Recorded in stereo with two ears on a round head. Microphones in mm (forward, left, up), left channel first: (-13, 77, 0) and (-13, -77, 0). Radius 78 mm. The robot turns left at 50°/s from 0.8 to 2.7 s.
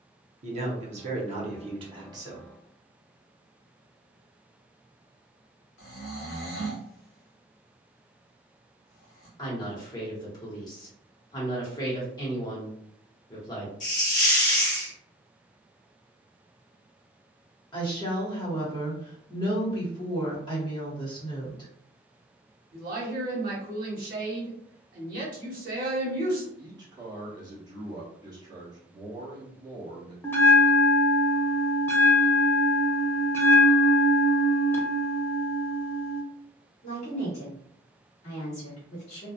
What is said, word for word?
You know, it was very naughty of you to act so. I'm not afraid of the police. I'm not afraid of anyone, replied. I shall, however, know before I mail this note. You lie here in my cooling shade, and yet you say I am useless. Each car, as it drew up, discharged more and more material. Like a native, I answered with chip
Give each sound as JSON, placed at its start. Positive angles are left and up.
{"t": 0.4, "sound": "a man speaking", "azimuth_deg": -75, "distance_m": 0.8}
{"t": 5.8, "sound": "snoring", "side_deg": 80, "distance_m": 1.0}
{"t": 9.4, "sound": "a woman speaking", "side_deg": 20, "distance_m": 0.9}
{"t": 13.8, "sound": "a hiss", "side_deg": 45, "distance_m": 1.2}
{"t": 17.7, "sound": "a woman speaking", "side_deg": 25, "distance_m": 1.1}
{"t": 22.7, "sound": "a woman speaking", "side_deg": -50, "distance_m": 1.3}
{"t": 26.6, "sound": "a man speaking", "side_deg": -25, "distance_m": 0.9}
{"t": 30.2, "sound": "a bell", "side_deg": 15, "distance_m": 0.6}
{"t": 36.8, "sound": "a woman speaking", "side_deg": 40, "distance_m": 1.5}